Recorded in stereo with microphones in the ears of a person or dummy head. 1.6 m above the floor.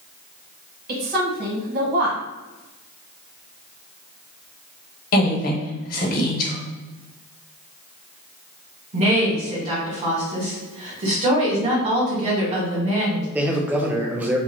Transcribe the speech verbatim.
It's something the what? Anything, said Angel. Nay, said Doctor Faustus. The story is not altogether of the man. They have a governor of their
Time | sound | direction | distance
0.9 | a woman speaking | 55° right (ahead or behind) | 1.2 m
5.1 | a woman speaking | 55° left (ahead or behind) | 1.0 m
8.9 | a woman speaking | 40° right (ahead or behind) | 1.2 m
13.3 | a man speaking | 5° right (ahead or behind) | 0.5 m